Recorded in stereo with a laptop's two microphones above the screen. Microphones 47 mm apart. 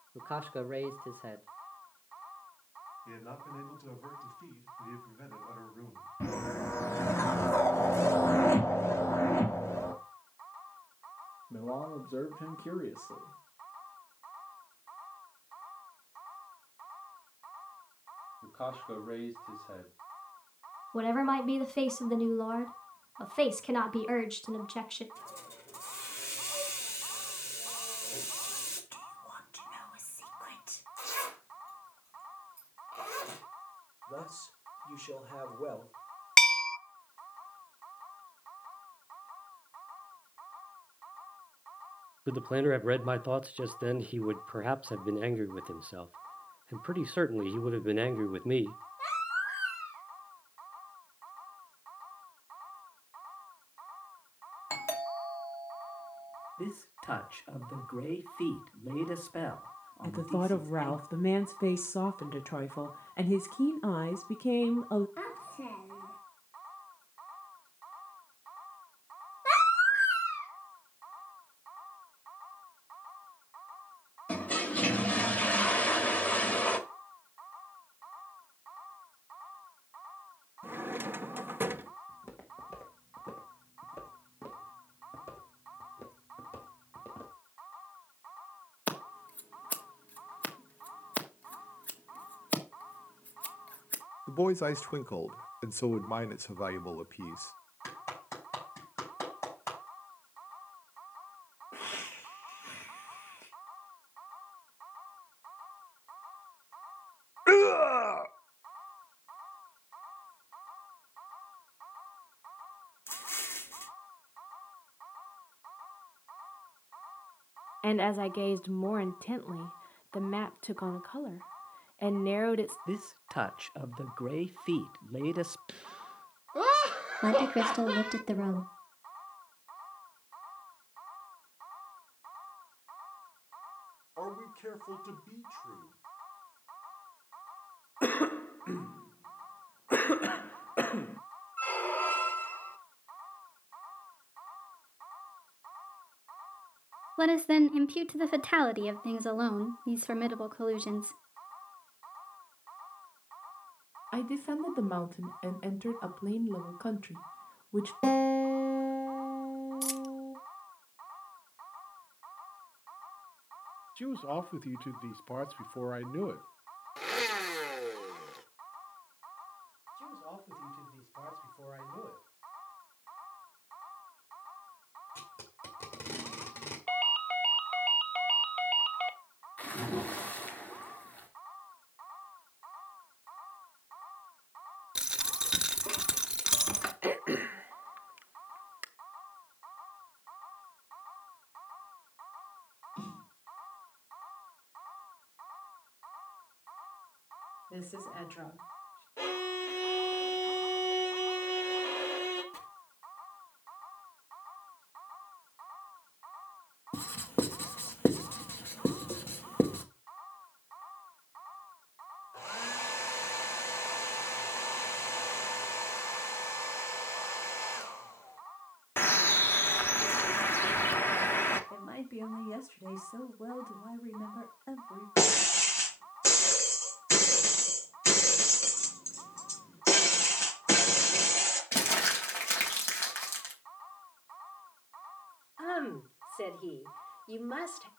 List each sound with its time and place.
0.1 s a man speaking: 40° right (ahead or behind), 0.8 m
3.0 s a man speaking: 75° left (ahead or behind), 6 m
6.2 s a whoosh: 75° left (ahead or behind), 1.5 m
11.5 s a man speaking: 65° left (ahead or behind), 1.4 m
18.4 s a man speaking: 25° left (ahead or behind), 3 m
20.9 s a woman speaking: 15° left (ahead or behind), 1.0 m
25.1 s a hiss: 85° left, 4.5 m
28.9 s whispering: 50° left (ahead or behind), 1.9 m
31.0 s a zipper: 80° left, 3.5 m
34.1 s a man speaking: 55° left (ahead or behind), 4 m
36.4 s a bell: 15° left (ahead or behind), 0.6 m
42.3 s a man speaking: 30° right (ahead or behind), 0.6 m
49.0 s a baby crying: 85° left, 5.5 m
54.7 s a doorbell: 75° left (ahead or behind), 2.5 m
56.6 s a man speaking: 45° left (ahead or behind), 3 m
60.0 s a woman speaking: 65° left (ahead or behind), 0.9 m
65.2 s a child speaking: 45° left (ahead or behind), 1.2 m
69.5 s a baby crying: 85° left, 3 m
74.3 s a toilet flushing: 35° left (ahead or behind), 1.1 m
80.6 s a drawer: 50° right (ahead or behind), 0.8 m
82.1 s footsteps: 55° left (ahead or behind), 3.5 m; by 87.3 s 45° left (ahead or behind), 3 m
88.9 s scissors: 35° left (ahead or behind), 1.5 m
94.3 s a man speaking: 60° left (ahead or behind), 0.5 m
97.8 s a clap: 70° left (ahead or behind), 6 m
101.7 s laughter: 70° left (ahead or behind), 1.4 m
107.5 s a scream: 75° left (ahead or behind), 0.5 m
113.1 s an explosion: 55° left (ahead or behind), 0.8 m
117.8 s a woman speaking: 40° left (ahead or behind), 0.6 m
122.9 s a man speaking: 15° right (ahead or behind), 0.5 m
125.7 s laughter: 20° right (ahead or behind), 1.1 m
127.2 s a woman speaking: 5° left (ahead or behind), 1.4 m
134.2 s a man speaking: 70° left (ahead or behind), 2.5 m
138.0 s a cough: 40° left (ahead or behind), 0.6 m
141.6 s a squeak: 40° left (ahead or behind), 0.8 m
147.2 s a woman speaking: 30° right (ahead or behind), 0.5 m
154.1 s a woman speaking: 45° left (ahead or behind), 1.9 m
158.0 s a guitar: 30° left (ahead or behind), 2 m
159.8 s a dropped coin: centre (ahead or behind), 0.5 m
164.0 s a man speaking: 30° left (ahead or behind), 0.7 m
167.0 s a blender: centre (ahead or behind), 0.6 m
170.0 s a man speaking: 80° left, 4.5 m
175.2 s tape being pulled: 60° left (ahead or behind), 2.5 m
176.9 s a ringtone: 20° left (ahead or behind), 1.3 m
179.6 s a splash: 35° left (ahead or behind), 3 m
184.9 s a dropped coin: 10° right (ahead or behind), 1.3 m
187.0 s throat clearing: 40° right (ahead or behind), 0.7 m
193.0 s a snare drum: 35° left (ahead or behind), 5 m
197.7 s a woman speaking: 50° left (ahead or behind), 2.5 m
199.2 s a violin: 85° left, 2.5 m
202.5 s chopping: 80° left, 6 m
206.9 s writing: 50° left (ahead or behind), 1.3 m
212.3 s a hair dryer: 75° left (ahead or behind), 1.8 m
219.0 s a bird: 55° left (ahead or behind), 1.0 m
221.7 s a woman speaking: 85° left, 2 m
225.2 s breaking glass: 70° left (ahead or behind), 4 m
231.7 s crumpling: 60° left (ahead or behind), 4 m
235.6 s a woman speaking: 35° left (ahead or behind), 3 m